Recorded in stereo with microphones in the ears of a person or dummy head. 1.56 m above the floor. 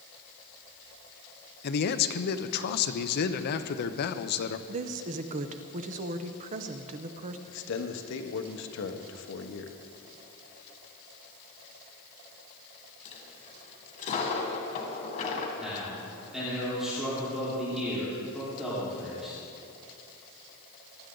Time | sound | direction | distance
1.6 | a man speaking | 55° left (ahead or behind) | 0.8 m
4.7 | a woman speaking | 35° right (ahead or behind) | 0.7 m
7.5 | a man speaking | 70° left (ahead or behind) | 1.2 m
13.1 | a dropped coin | 45° left (ahead or behind) | 1.9 m
15.6 | a man speaking | 5° right (ahead or behind) | 4 m